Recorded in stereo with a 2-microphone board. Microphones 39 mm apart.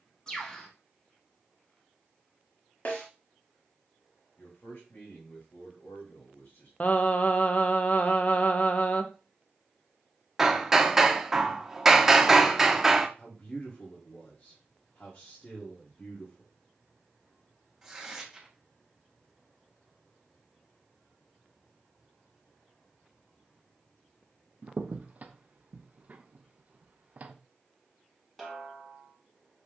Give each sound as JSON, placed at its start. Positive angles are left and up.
{"t": 0.3, "sound": "a bird", "side_deg": 15, "distance_m": 1.1}
{"t": 2.9, "sound": "a snare drum", "side_deg": 45, "distance_m": 1.4}
{"t": 4.4, "sound": "a man speaking", "side_deg": 70, "distance_m": 2.5}
{"t": 6.8, "sound": "singing", "side_deg": 40, "distance_m": 0.5}
{"t": 10.4, "sound": "hammering", "side_deg": -10, "distance_m": 0.5}
{"t": 13.2, "sound": "a man speaking", "side_deg": 40, "distance_m": 1.5}
{"t": 17.8, "sound": "tearing paper", "side_deg": -10, "distance_m": 1.4}
{"t": 24.6, "sound": "a crack", "side_deg": -45, "distance_m": 0.6}
{"t": 28.4, "sound": "a snare drum", "side_deg": 0, "distance_m": 1.5}